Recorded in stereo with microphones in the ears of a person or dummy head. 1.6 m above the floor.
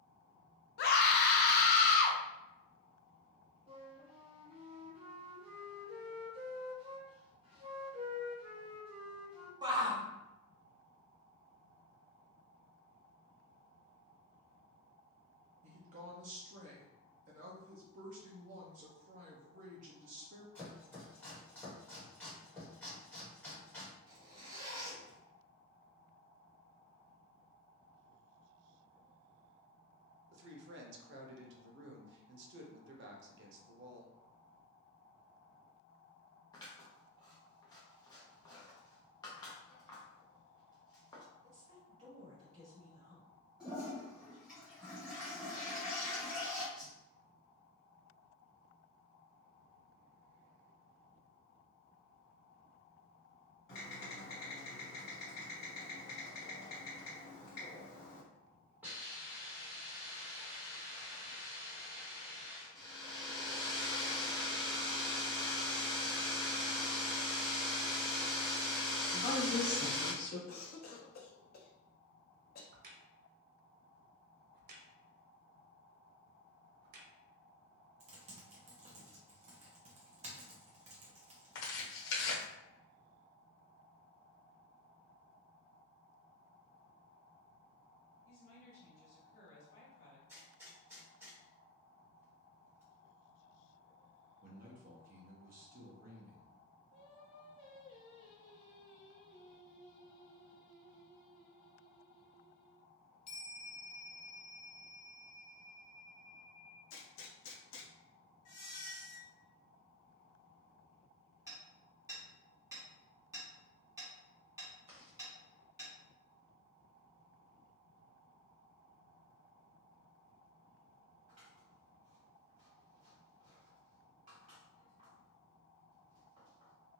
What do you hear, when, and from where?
0.8 s a scream: 60° left (ahead or behind), 0.7 m
3.7 s a flute: 25° right (ahead or behind), 0.5 m
9.6 s a shout: 20° right (ahead or behind), 0.5 m
15.6 s a woman speaking: 40° right (ahead or behind), 0.6 m
20.6 s chopping: 10° left (ahead or behind), 1.2 m
24.1 s a zipper: 45° right (ahead or behind), 1.5 m
30.3 s a woman speaking: 75° right (ahead or behind), 0.7 m
36.5 s scissors: 20° left (ahead or behind), 0.6 m
41.4 s a woman speaking: 35° right (ahead or behind), 1.6 m
43.6 s a toilet flushing: 5° right (ahead or behind), 1.3 m
46.8 s a whoosh: 20° left (ahead or behind), 1.0 m
53.7 s typing on a keyboard: 50° left (ahead or behind), 1.5 m
58.8 s a hiss: 5° right (ahead or behind), 1.2 m
62.8 s a hair dryer: 25° left (ahead or behind), 1.3 m
69.1 s a woman speaking: 45° left (ahead or behind), 0.9 m
70.5 s a cough: 55° left (ahead or behind), 0.7 m
72.7 s a crack: 60° right (ahead or behind), 0.6 m
78.0 s typing on a keyboard: 30° right (ahead or behind), 0.6 m
81.5 s tearing paper: 70° left (ahead or behind), 0.9 m
88.2 s a woman speaking: 45° left (ahead or behind), 1.5 m
90.3 s a gunshot: 15° right (ahead or behind), 1.4 m
94.4 s a man speaking: 45° right (ahead or behind), 0.7 m
96.9 s singing: 40° left (ahead or behind), 1.0 m
103.3 s a bell: 45° left (ahead or behind), 0.8 m
106.9 s a gunshot: 80° left, 0.7 m
108.5 s a squeak: 40° left (ahead or behind), 1.7 m
111.5 s hammering: 20° right (ahead or behind), 1.1 m
114.9 s chewing: 30° right (ahead or behind), 0.9 m
121.3 s scissors: 40° right (ahead or behind), 1.6 m